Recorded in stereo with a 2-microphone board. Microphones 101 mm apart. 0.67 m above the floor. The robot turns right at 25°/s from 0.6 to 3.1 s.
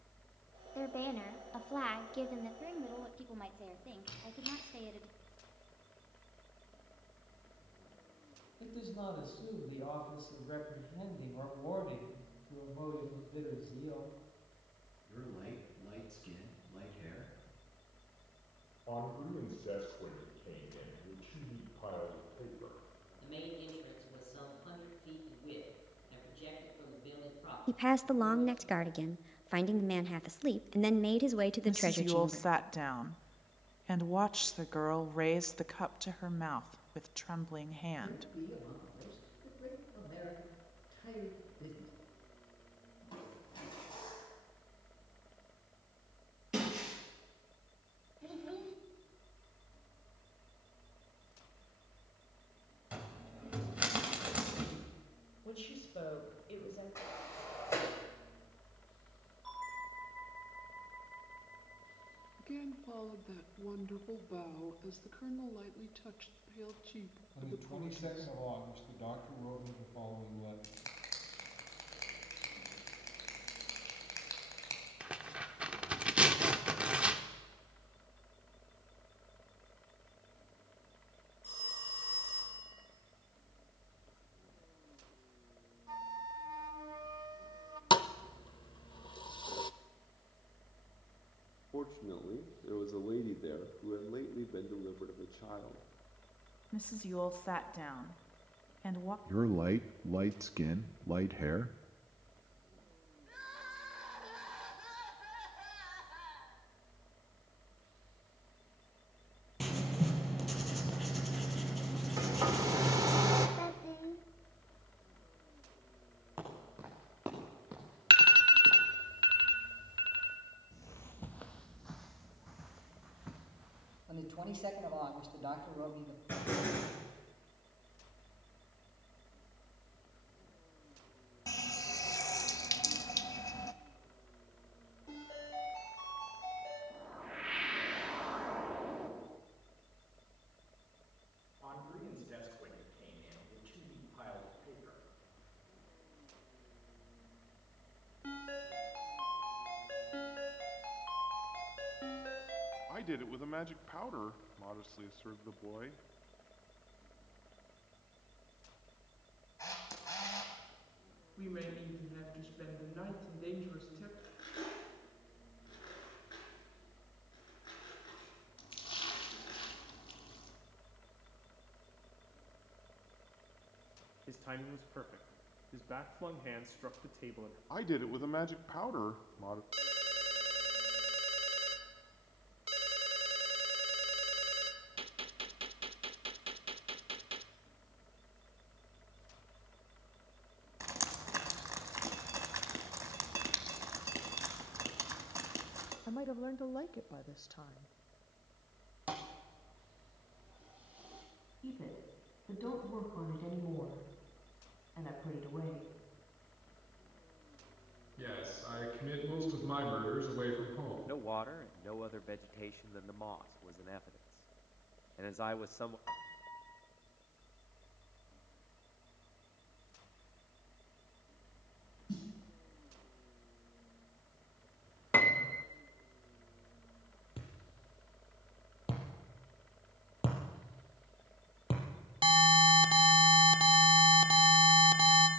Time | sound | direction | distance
0.8 | a woman speaking | 140° left | 1.2 m
2.6 | a woman speaking | 25° right (ahead or behind) | 1.5 m
4.1 | a squeak | 50° left (ahead or behind) | 3.5 m
8.6 | a man speaking | 55° left (ahead or behind) | 4.5 m
15.1 | a man speaking | 10° left (ahead or behind) | 9.5 m
18.9 | a man speaking | 70° left (ahead or behind) | 3.5 m
23.2 | a man speaking | 75° left (ahead or behind) | 7.5 m
27.7 | a woman speaking | centre (ahead or behind) | 0.5 m
31.7 | a woman speaking | 5° left (ahead or behind) | 0.6 m
38.0 | a man speaking | 45° left (ahead or behind) | 8 m
43.0 | crushing | 50° left (ahead or behind) | 6 m
46.5 | breaking glass | 5° right (ahead or behind) | 7 m
48.2 | a child speaking | 5° right (ahead or behind) | 2.5 m
52.9 | a cupboard door | 15° right (ahead or behind) | 3.5 m
55.5 | a woman speaking | 70° left (ahead or behind) | 4 m
57.0 | a sliding door | 25° left (ahead or behind) | 4 m
59.4 | a bell | 5° left (ahead or behind) | 9 m
62.4 | a woman speaking | 15° left (ahead or behind) | 1.4 m
67.3 | a man speaking | 80° left | 4 m
70.6 | a finger snap | 30° left (ahead or behind) | 3.5 m
75.0 | tearing paper | 10° right (ahead or behind) | 1.4 m
81.4 | a phone ringing | 75° left (ahead or behind) | 7.5 m
85.9 | a flute | 40° right (ahead or behind) | 0.6 m
87.9 | a thud | 50° left (ahead or behind) | 0.6 m
91.7 | a man speaking | 45° left (ahead or behind) | 1.6 m
96.7 | a woman speaking | 15° left (ahead or behind) | 1.0 m
99.3 | a man speaking | 30° right (ahead or behind) | 0.5 m
103.3 | crying | 10° right (ahead or behind) | 3 m
109.6 | writing | centre (ahead or behind) | 3.5 m
112.2 | a hair dryer | 35° right (ahead or behind) | 2 m
113.6 | a child speaking | 25° left (ahead or behind) | 0.8 m
116.4 | footsteps | 20° right (ahead or behind) | 8 m
118.1 | an alarm | 50° right (ahead or behind) | 1.3 m
120.7 | footsteps | 35° left (ahead or behind) | 0.9 m
124.1 | a man speaking | 50° right (ahead or behind) | 3 m
126.3 | an explosion | 20° left (ahead or behind) | 7 m
131.5 | a running tap | 35° left (ahead or behind) | 0.7 m
135.1 | a ringtone | 35° left (ahead or behind) | 9 m
136.9 | a whoosh | 5° right (ahead or behind) | 1.5 m
141.6 | a man speaking | 15° right (ahead or behind) | 9 m
148.2 | a ringtone | 20° left (ahead or behind) | 3 m
152.9 | a man speaking | 10° left (ahead or behind) | 0.9 m
159.6 | a camera shutter | 30° left (ahead or behind) | 3.5 m
161.4 | a woman speaking | 5° left (ahead or behind) | 7.5 m
164.2 | cutlery clinking | 45° left (ahead or behind) | 5 m
168.6 | a splash | 60° left (ahead or behind) | 1.8 m
174.3 | a man speaking | 25° right (ahead or behind) | 1.0 m
177.7 | a man speaking | 40° left (ahead or behind) | 0.9 m
179.7 | a ringtone | 75° right (ahead or behind) | 1.4 m
185.0 | a gunshot | 65° right (ahead or behind) | 0.6 m
190.8 | dripping | 30° right (ahead or behind) | 1.4 m
196.1 | a woman speaking | 35° left (ahead or behind) | 0.6 m
199.1 | a thud | 15° right (ahead or behind) | 3.5 m
201.6 | a woman speaking | 20° left (ahead or behind) | 4.5 m
208.2 | a man speaking | 20° right (ahead or behind) | 8.5 m
211.1 | a man speaking | 25° left (ahead or behind) | 0.6 m
216.1 | a piano | 30° left (ahead or behind) | 0.9 m
222.1 | a snare drum | 45° left (ahead or behind) | 7.5 m
225.1 | a piano | 20° left (ahead or behind) | 1.2 m
227.4 | a thud | 65° left (ahead or behind) | 4 m
232.2 | an alarm | 50° right (ahead or behind) | 2.0 m